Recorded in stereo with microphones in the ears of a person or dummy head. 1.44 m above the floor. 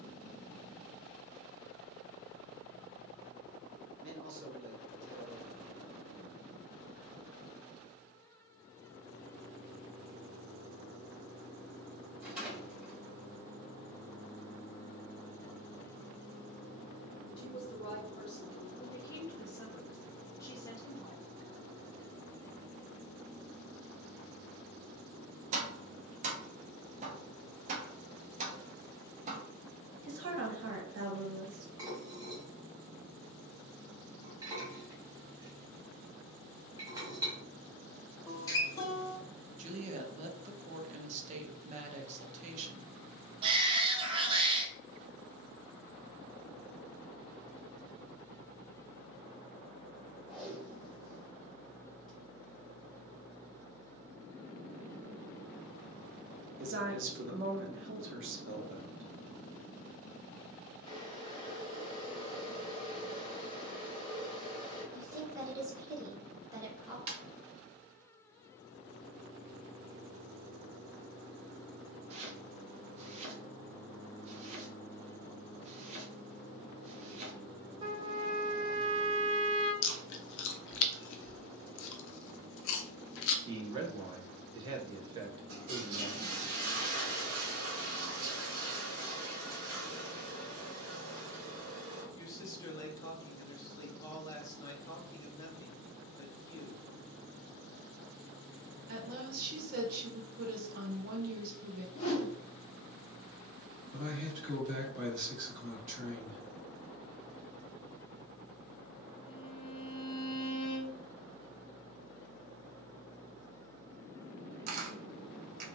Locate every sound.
4.0 s a man speaking: 75° right (ahead or behind), 1.3 m
12.2 s a rattle: 5° right (ahead or behind), 1.7 m
17.4 s a woman speaking: 35° left (ahead or behind), 1.0 m
18.8 s a woman speaking: 20° left (ahead or behind), 0.9 m
25.5 s tapping: 35° right (ahead or behind), 0.5 m
30.0 s a woman speaking: 80° right, 1.4 m
31.8 s dishes clattering: 20° right (ahead or behind), 1.1 m
38.3 s a guitar: 20° left (ahead or behind), 1.1 m
39.6 s a woman speaking: 40° right (ahead or behind), 0.7 m
43.4 s a shout: 30° right (ahead or behind), 0.6 m
50.3 s tape being pulled: centre (ahead or behind), 1.1 m
56.6 s a woman speaking: 65° right (ahead or behind), 0.8 m
60.9 s boiling: 30° left (ahead or behind), 1.5 m
64.9 s a woman speaking: 20° right (ahead or behind), 1.0 m
67.1 s a ringtone: 35° right (ahead or behind), 1.1 m
72.1 s chopping: 40° right (ahead or behind), 0.8 m
77.8 s a trumpet: 30° right (ahead or behind), 0.9 m
79.8 s chewing: 75° left (ahead or behind), 0.6 m
83.5 s a man speaking: 25° right (ahead or behind), 1.1 m
85.5 s a toilet flushing: 75° right (ahead or behind), 1.3 m
92.2 s a man speaking: 20° left (ahead or behind), 0.9 m
98.9 s a woman speaking: 55° right (ahead or behind), 1.1 m
102.0 s a whoosh: 35° left (ahead or behind), 1.1 m
103.9 s a man speaking: 45° right (ahead or behind), 1.2 m
109.2 s a violin: 25° left (ahead or behind), 0.9 m
114.7 s a camera shutter: 50° right (ahead or behind), 0.7 m